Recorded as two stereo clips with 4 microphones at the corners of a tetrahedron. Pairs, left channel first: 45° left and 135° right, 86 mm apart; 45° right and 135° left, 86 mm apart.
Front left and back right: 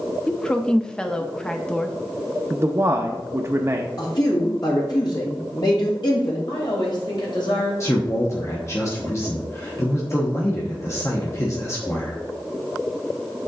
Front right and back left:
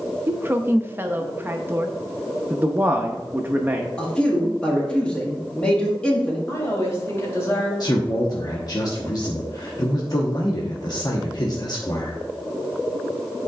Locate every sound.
0.3 s a woman speaking: 115° left, 0.6 m
2.5 s a man speaking: 170° right, 0.6 m
4.0 s a man speaking: 30° left, 1.6 m
6.5 s a woman speaking: 15° left, 3.5 m
7.8 s a man speaking: 10° right, 0.9 m